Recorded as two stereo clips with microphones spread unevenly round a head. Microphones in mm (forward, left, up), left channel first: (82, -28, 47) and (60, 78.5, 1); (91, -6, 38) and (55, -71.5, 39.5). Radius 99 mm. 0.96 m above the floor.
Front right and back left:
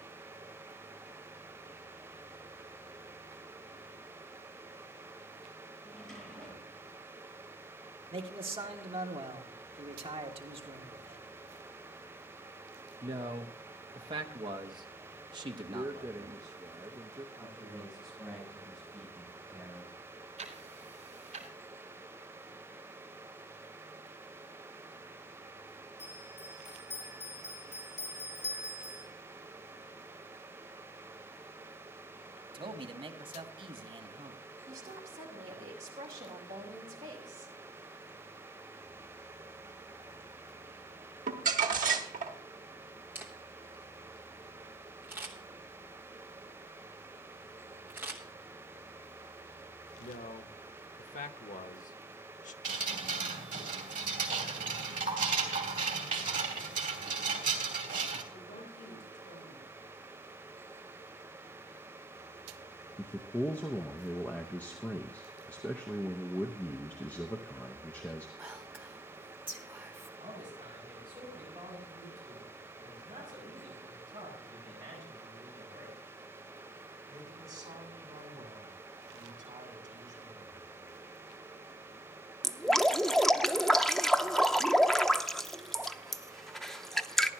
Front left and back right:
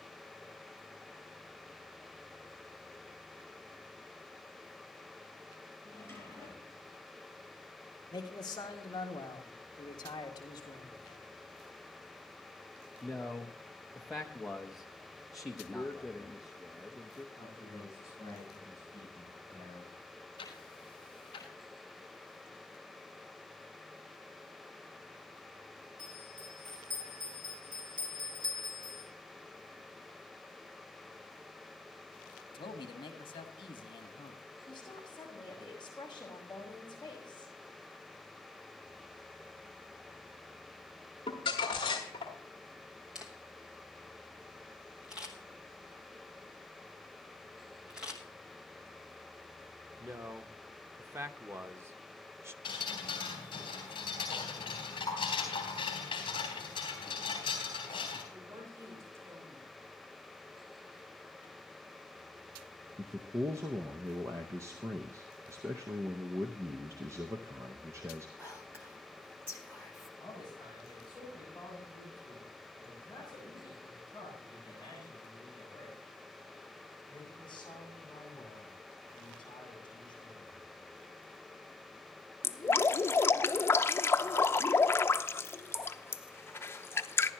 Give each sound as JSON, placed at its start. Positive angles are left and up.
{"t": 5.8, "sound": "a drawer", "azimuth_deg": -165, "distance_m": 8.5}
{"t": 8.1, "sound": "a man speaking", "azimuth_deg": 105, "distance_m": 1.8}
{"t": 13.0, "sound": "a man speaking", "azimuth_deg": 150, "distance_m": 0.7}
{"t": 15.7, "sound": "a man speaking", "azimuth_deg": 150, "distance_m": 0.6}
{"t": 17.4, "sound": "a man speaking", "azimuth_deg": -175, "distance_m": 7.0}
{"t": 20.4, "sound": "ticking", "azimuth_deg": 90, "distance_m": 3.0}
{"t": 26.0, "sound": "a bell", "azimuth_deg": -130, "distance_m": 2.5}
{"t": 32.5, "sound": "a man speaking", "azimuth_deg": 70, "distance_m": 1.4}
{"t": 34.7, "sound": "a woman speaking", "azimuth_deg": 145, "distance_m": 4.0}
{"t": 41.3, "sound": "crumpling", "azimuth_deg": 105, "distance_m": 1.4}
{"t": 43.1, "sound": "a camera shutter", "azimuth_deg": 160, "distance_m": 1.1}
{"t": 50.0, "sound": "a man speaking", "azimuth_deg": -60, "distance_m": 0.9}
{"t": 52.6, "sound": "dripping", "azimuth_deg": 115, "distance_m": 3.0}
{"t": 58.3, "sound": "a woman speaking", "azimuth_deg": -70, "distance_m": 4.0}
{"t": 63.0, "sound": "a man speaking", "azimuth_deg": -175, "distance_m": 0.5}
{"t": 68.4, "sound": "whispering", "azimuth_deg": 170, "distance_m": 1.5}
{"t": 70.2, "sound": "a man speaking", "azimuth_deg": 165, "distance_m": 6.0}
{"t": 77.1, "sound": "a man speaking", "azimuth_deg": 145, "distance_m": 6.0}
{"t": 82.4, "sound": "dripping", "azimuth_deg": 55, "distance_m": 0.7}